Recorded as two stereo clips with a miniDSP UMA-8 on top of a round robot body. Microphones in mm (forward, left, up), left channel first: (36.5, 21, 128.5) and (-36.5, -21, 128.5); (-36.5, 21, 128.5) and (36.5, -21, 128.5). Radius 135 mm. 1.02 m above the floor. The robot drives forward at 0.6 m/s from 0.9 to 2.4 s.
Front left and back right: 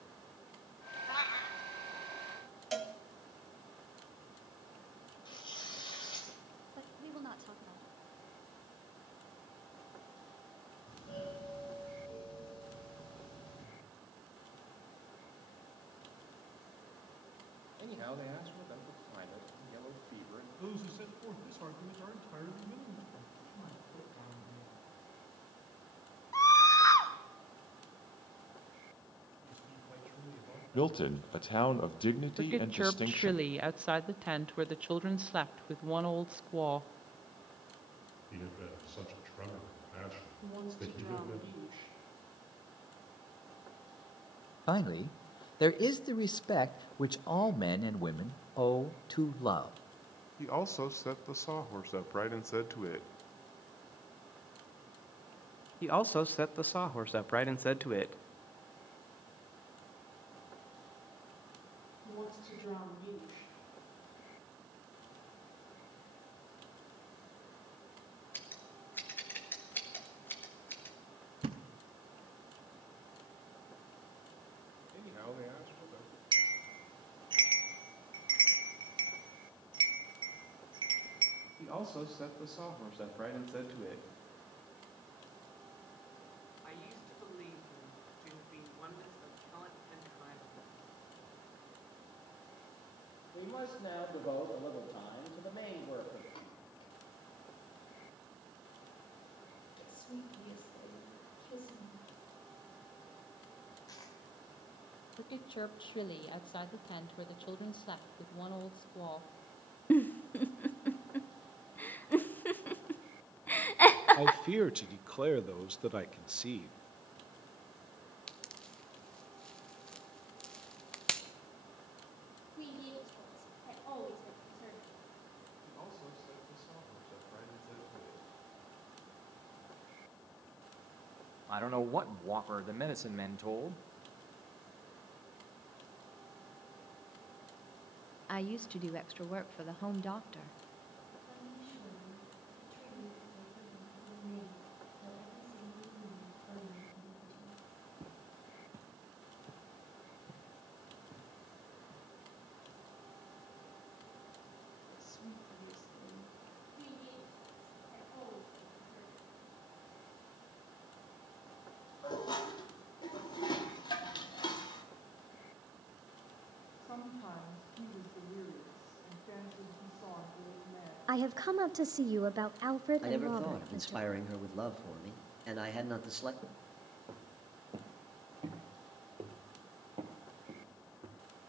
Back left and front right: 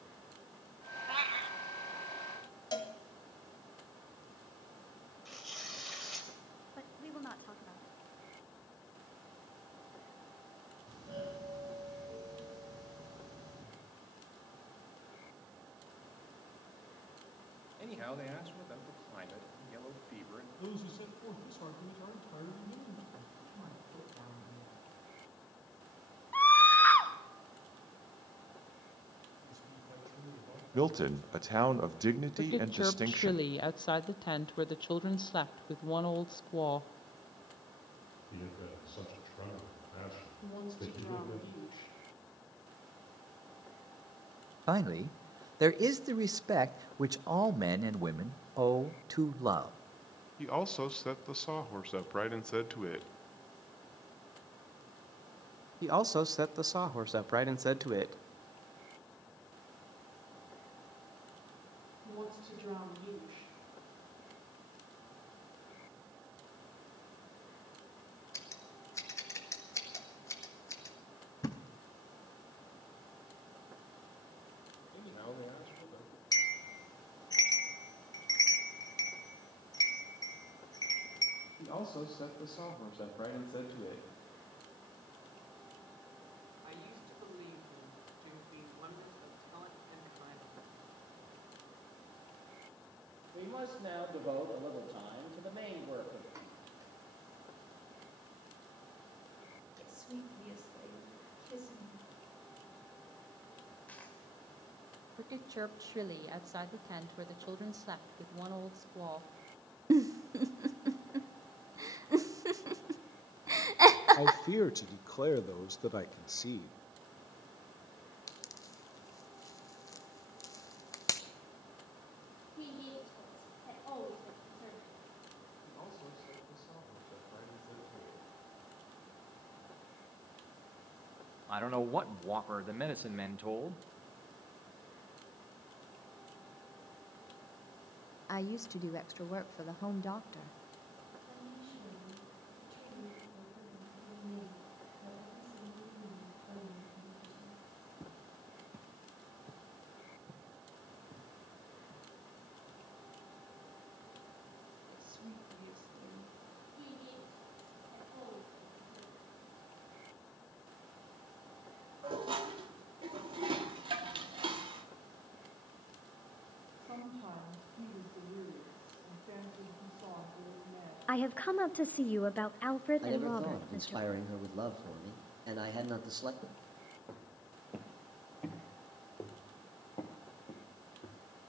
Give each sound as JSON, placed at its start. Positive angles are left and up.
{"t": 1.1, "sound": "a cat meowing", "azimuth_deg": -15, "distance_m": 1.1}
{"t": 2.7, "sound": "a cowbell", "azimuth_deg": 120, "distance_m": 2.0}
{"t": 5.2, "sound": "tearing paper", "azimuth_deg": 60, "distance_m": 3.5}
{"t": 6.8, "sound": "a woman speaking", "azimuth_deg": -140, "distance_m": 1.6}
{"t": 10.9, "sound": "a doorbell", "azimuth_deg": 10, "distance_m": 6.0}
{"t": 17.8, "sound": "a man speaking", "azimuth_deg": -115, "distance_m": 2.0}
{"t": 20.6, "sound": "a man speaking", "azimuth_deg": 140, "distance_m": 4.5}
{"t": 23.1, "sound": "a woman speaking", "azimuth_deg": 5, "distance_m": 8.0}
{"t": 26.3, "sound": "a scream", "azimuth_deg": 80, "distance_m": 1.4}
{"t": 29.4, "sound": "a man speaking", "azimuth_deg": -75, "distance_m": 4.5}
{"t": 30.7, "sound": "a man speaking", "azimuth_deg": 10, "distance_m": 0.7}
{"t": 32.4, "sound": "a woman speaking", "azimuth_deg": 135, "distance_m": 0.6}
{"t": 38.3, "sound": "a man speaking", "azimuth_deg": 115, "distance_m": 3.5}
{"t": 40.4, "sound": "a woman speaking", "azimuth_deg": 180, "distance_m": 2.5}
{"t": 44.7, "sound": "a man speaking", "azimuth_deg": 10, "distance_m": 0.6}
{"t": 50.4, "sound": "a man speaking", "azimuth_deg": 75, "distance_m": 1.1}
{"t": 55.8, "sound": "a man speaking", "azimuth_deg": -30, "distance_m": 0.7}
{"t": 62.0, "sound": "a woman speaking", "azimuth_deg": -5, "distance_m": 7.5}
{"t": 68.3, "sound": "scissors", "azimuth_deg": 95, "distance_m": 1.9}
{"t": 71.4, "sound": "a thud", "azimuth_deg": -160, "distance_m": 0.6}
{"t": 74.9, "sound": "a man speaking", "azimuth_deg": 150, "distance_m": 3.0}
{"t": 76.3, "sound": "a bell", "azimuth_deg": -170, "distance_m": 2.0}
{"t": 81.6, "sound": "a man speaking", "azimuth_deg": 115, "distance_m": 2.5}
{"t": 86.6, "sound": "a woman speaking", "azimuth_deg": -50, "distance_m": 4.0}
{"t": 93.3, "sound": "a man speaking", "azimuth_deg": -5, "distance_m": 2.5}
{"t": 96.3, "sound": "a pop", "azimuth_deg": 20, "distance_m": 5.0}
{"t": 99.8, "sound": "a woman speaking", "azimuth_deg": 50, "distance_m": 5.5}
{"t": 103.9, "sound": "a dropped coin", "azimuth_deg": 75, "distance_m": 2.0}
{"t": 105.2, "sound": "a woman speaking", "azimuth_deg": 15, "distance_m": 1.3}
{"t": 109.9, "sound": "a giggle", "azimuth_deg": -30, "distance_m": 1.0}
{"t": 114.2, "sound": "a man speaking", "azimuth_deg": 135, "distance_m": 0.6}
{"t": 118.3, "sound": "a pop", "azimuth_deg": 110, "distance_m": 1.2}
{"t": 122.6, "sound": "a woman speaking", "azimuth_deg": 80, "distance_m": 3.5}
{"t": 125.6, "sound": "a man speaking", "azimuth_deg": 95, "distance_m": 4.5}
{"t": 131.5, "sound": "a man speaking", "azimuth_deg": -100, "distance_m": 1.0}
{"t": 138.3, "sound": "a woman speaking", "azimuth_deg": 105, "distance_m": 0.8}
{"t": 141.3, "sound": "a woman speaking", "azimuth_deg": -50, "distance_m": 6.0}
{"t": 148.0, "sound": "footsteps", "azimuth_deg": -130, "distance_m": 1.3}
{"t": 154.9, "sound": "a woman speaking", "azimuth_deg": -15, "distance_m": 2.5}
{"t": 156.8, "sound": "a woman speaking", "azimuth_deg": -40, "distance_m": 6.5}
{"t": 162.0, "sound": "dishes clattering", "azimuth_deg": -5, "distance_m": 1.5}
{"t": 166.8, "sound": "a woman speaking", "azimuth_deg": -25, "distance_m": 2.5}
{"t": 171.1, "sound": "a woman speaking", "azimuth_deg": -145, "distance_m": 0.8}
{"t": 173.0, "sound": "a man speaking", "azimuth_deg": -65, "distance_m": 1.8}
{"t": 176.4, "sound": "footsteps", "azimuth_deg": -80, "distance_m": 1.8}